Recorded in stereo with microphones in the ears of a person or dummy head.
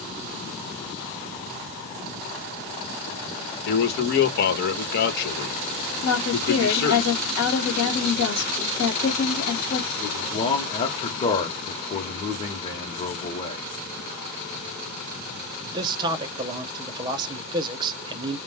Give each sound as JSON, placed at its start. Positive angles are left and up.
{"t": 3.7, "sound": "a man speaking", "side_deg": 60, "distance_m": 1.1}
{"t": 6.0, "sound": "a woman speaking", "side_deg": 90, "distance_m": 1.6}
{"t": 10.0, "sound": "a man speaking", "side_deg": 25, "distance_m": 0.9}
{"t": 15.6, "sound": "a man speaking", "side_deg": -20, "distance_m": 0.7}